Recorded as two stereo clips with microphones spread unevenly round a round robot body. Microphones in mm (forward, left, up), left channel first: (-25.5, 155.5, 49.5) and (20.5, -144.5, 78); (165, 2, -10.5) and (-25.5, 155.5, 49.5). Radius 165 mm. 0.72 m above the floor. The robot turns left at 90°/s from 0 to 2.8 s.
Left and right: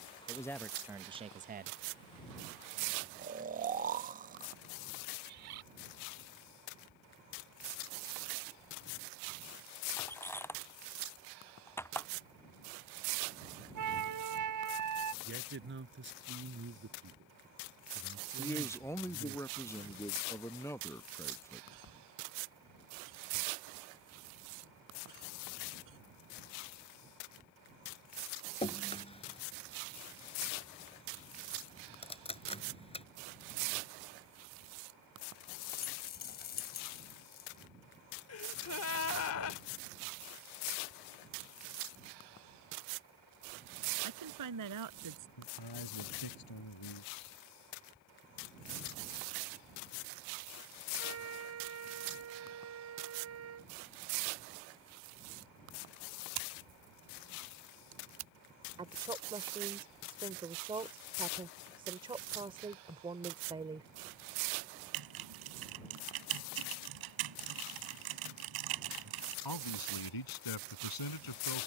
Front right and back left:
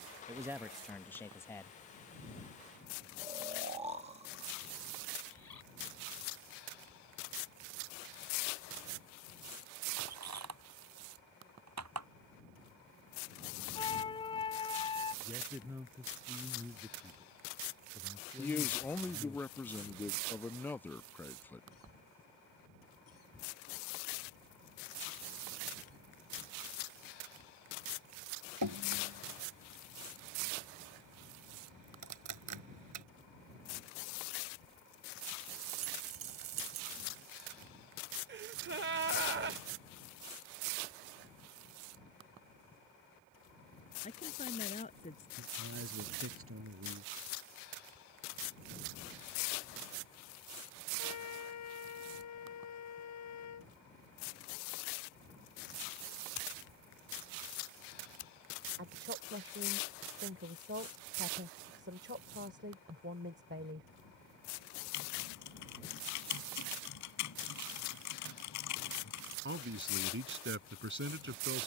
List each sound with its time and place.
0.3 s a man speaking: 60° left; by 1.7 s 70° right
3.2 s snoring: 145° right
5.2 s a bird: 120° right
10.0 s a squeak: straight behind
13.8 s a flute: 115° right
15.2 s a man speaking: 135° right
18.4 s a man speaking: 25° left
21.7 s a cough: 110° right
28.6 s dripping: 170° left
35.6 s a rattle: 160° left
38.3 s a gasp: 140° left
44.0 s a woman speaking: 110° right
45.4 s a man speaking: 110° left
51.0 s a trumpet: 35° right
56.4 s scissors: 80° right
58.8 s a woman speaking: 155° right
64.9 s typing on a keyboard: 65° right
69.5 s a man speaking: 100° left